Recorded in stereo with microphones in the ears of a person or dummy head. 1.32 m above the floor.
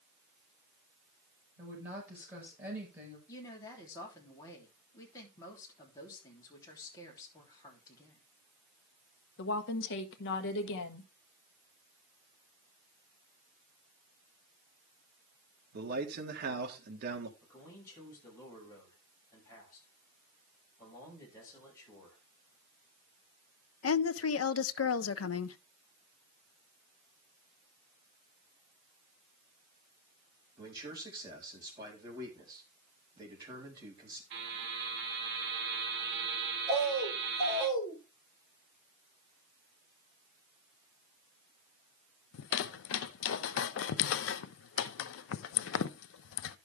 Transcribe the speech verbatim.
and would not discuss anything of... You know, that is often the way. We think most of those things which are scarce or hard to get. The wapentake nodded again. The lights in the house and down the... Gawain chose the lower road and passed along the desolate shore. And the three eldest girls are coming. To ensure success in spite of their weakness, they determined to conceive. Oh! Oh!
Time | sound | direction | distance
1.6 | a woman speaking | 10° right (ahead or behind) | 6 m
3.3 | a woman speaking | 25° left (ahead or behind) | 3.5 m
9.4 | a woman speaking | 70° left (ahead or behind) | 1.2 m
15.7 | a man speaking | 55° right (ahead or behind) | 1.7 m
17.4 | a man speaking | 20° left (ahead or behind) | 6 m
23.8 | a woman speaking | 80° left | 0.5 m
30.6 | a man speaking | 20° right (ahead or behind) | 3.5 m
34.3 | a buzzer | 65° right (ahead or behind) | 4 m
36.7 | a bird | 25° left (ahead or behind) | 3 m
42.3 | a squeak | 75° left (ahead or behind) | 0.6 m